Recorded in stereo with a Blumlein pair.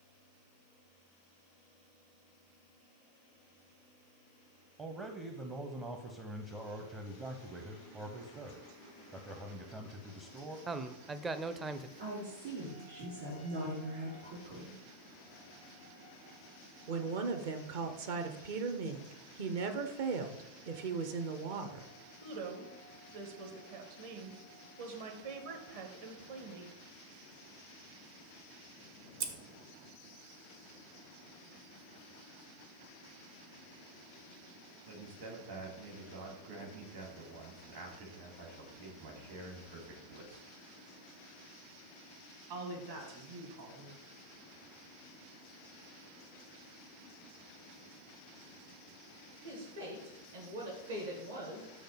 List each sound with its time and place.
4.8 s a man speaking: 25° right, 0.9 m
10.7 s a man speaking: 15° right, 0.6 m
12.0 s a woman speaking: 50° right, 4 m
16.9 s a woman speaking: 50° right, 1.0 m
22.2 s a woman speaking: 55° right, 1.7 m
29.2 s scissors: 50° right, 1.1 m
34.9 s a man speaking: 55° right, 3 m
42.5 s a woman speaking: 50° right, 2.5 m
49.4 s a woman speaking: 60° right, 1.9 m